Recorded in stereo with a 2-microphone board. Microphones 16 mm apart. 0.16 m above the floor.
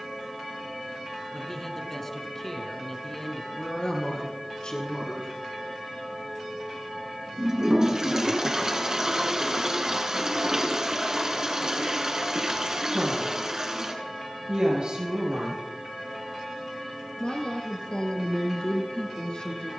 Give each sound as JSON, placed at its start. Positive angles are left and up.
{"t": 1.3, "sound": "a man speaking", "side_deg": 20, "distance_m": 2.0}
{"t": 3.6, "sound": "a woman speaking", "side_deg": 60, "distance_m": 4.0}
{"t": 7.4, "sound": "a toilet flushing", "side_deg": -35, "distance_m": 2.5}
{"t": 12.9, "sound": "a woman speaking", "side_deg": -65, "distance_m": 6.5}
{"t": 17.2, "sound": "a woman speaking", "side_deg": 65, "distance_m": 2.5}